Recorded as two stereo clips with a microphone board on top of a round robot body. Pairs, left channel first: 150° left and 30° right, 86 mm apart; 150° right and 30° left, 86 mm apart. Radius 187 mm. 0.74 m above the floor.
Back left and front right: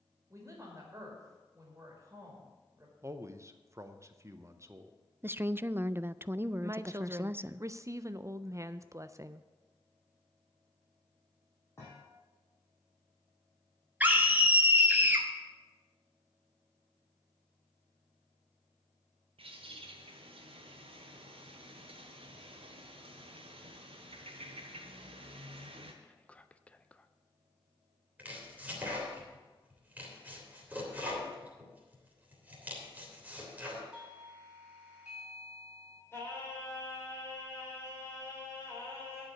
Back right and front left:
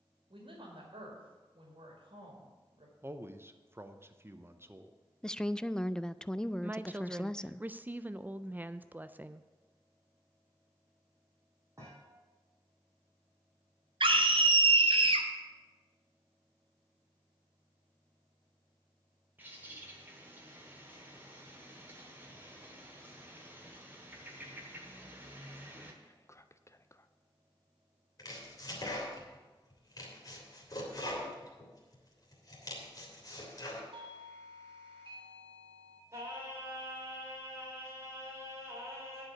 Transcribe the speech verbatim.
We live on the Earth when we're at home. Always frogs a few months old. The stranger learned about twenty words My at the children, first lesson. Receive an old man's blessing.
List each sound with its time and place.
0.3 s a woman speaking: 30° left, 2.5 m
3.0 s a man speaking: 10° right, 1.0 m
5.2 s a woman speaking: 75° right, 0.5 m
6.6 s a woman speaking: 25° right, 0.6 m
11.8 s a thud: 90° left, 4 m
14.0 s a scream: 40° left, 2.0 m
19.4 s a bird: 40° right, 1.2 m
26.0 s whispering: 150° right, 0.8 m
28.2 s chopping: 105° right, 2.5 m
33.9 s a doorbell: 50° left, 3.5 m
36.1 s singing: 85° left, 3 m